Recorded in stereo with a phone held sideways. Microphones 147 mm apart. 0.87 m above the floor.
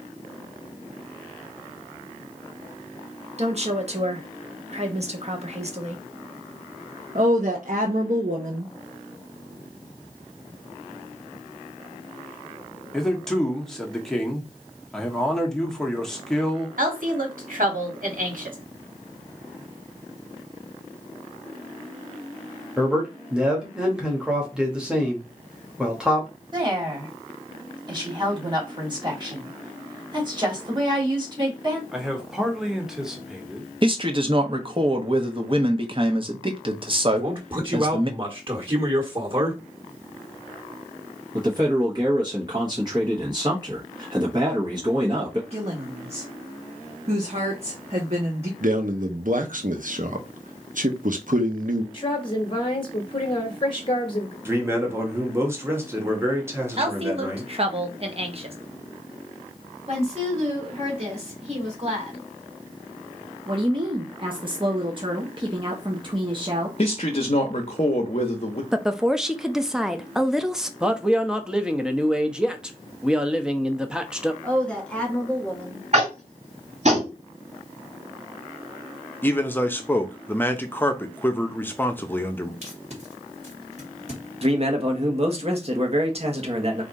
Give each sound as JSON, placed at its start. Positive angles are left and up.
{"t": 3.4, "sound": "a woman speaking", "side_deg": -45, "distance_m": 1.1}
{"t": 7.2, "sound": "a woman speaking", "side_deg": -60, "distance_m": 0.8}
{"t": 12.9, "sound": "a man speaking", "side_deg": 5, "distance_m": 1.1}
{"t": 16.8, "sound": "a woman speaking", "side_deg": -65, "distance_m": 1.7}
{"t": 22.8, "sound": "a man speaking", "side_deg": -5, "distance_m": 1.3}
{"t": 26.5, "sound": "a woman speaking", "side_deg": -30, "distance_m": 2.0}
{"t": 31.9, "sound": "a man speaking", "side_deg": -5, "distance_m": 1.2}
{"t": 33.8, "sound": "a man speaking", "side_deg": -35, "distance_m": 0.9}
{"t": 37.1, "sound": "a man speaking", "side_deg": -35, "distance_m": 1.5}
{"t": 41.3, "sound": "a man speaking", "side_deg": -30, "distance_m": 1.2}
{"t": 45.5, "sound": "a woman speaking", "side_deg": -45, "distance_m": 1.0}
{"t": 48.6, "sound": "a man speaking", "side_deg": -65, "distance_m": 0.9}
{"t": 51.9, "sound": "a woman speaking", "side_deg": 35, "distance_m": 1.0}
{"t": 54.5, "sound": "a man speaking", "side_deg": -15, "distance_m": 1.5}
{"t": 56.8, "sound": "a woman speaking", "side_deg": -40, "distance_m": 1.1}
{"t": 59.9, "sound": "a woman speaking", "side_deg": -45, "distance_m": 2.5}
{"t": 63.5, "sound": "a woman speaking", "side_deg": -35, "distance_m": 0.9}
{"t": 66.8, "sound": "a man speaking", "side_deg": 45, "distance_m": 0.8}
{"t": 68.7, "sound": "a woman speaking", "side_deg": -5, "distance_m": 0.5}
{"t": 70.8, "sound": "a man speaking", "side_deg": -5, "distance_m": 0.8}
{"t": 74.4, "sound": "a woman speaking", "side_deg": 10, "distance_m": 1.6}
{"t": 75.9, "sound": "tapping", "side_deg": -45, "distance_m": 2.5}
{"t": 79.2, "sound": "a man speaking", "side_deg": 15, "distance_m": 0.7}
{"t": 82.6, "sound": "tape being pulled", "side_deg": -50, "distance_m": 2.0}
{"t": 84.4, "sound": "a man speaking", "side_deg": -45, "distance_m": 1.2}